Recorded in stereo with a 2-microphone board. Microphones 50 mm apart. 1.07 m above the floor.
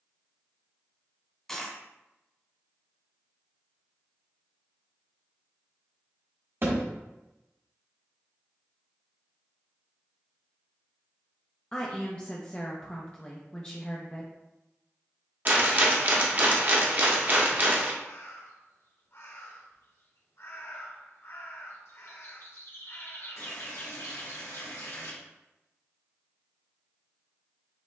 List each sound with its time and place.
1.5 s a dropped coin: 10° left (ahead or behind), 1.0 m
6.6 s a thud: 50° right (ahead or behind), 1.2 m
11.7 s a woman speaking: 25° left (ahead or behind), 0.5 m
15.4 s a rattle: 40° right (ahead or behind), 0.7 m
18.0 s a bird: 60° left (ahead or behind), 0.8 m
23.4 s a running tap: 85° left, 2.0 m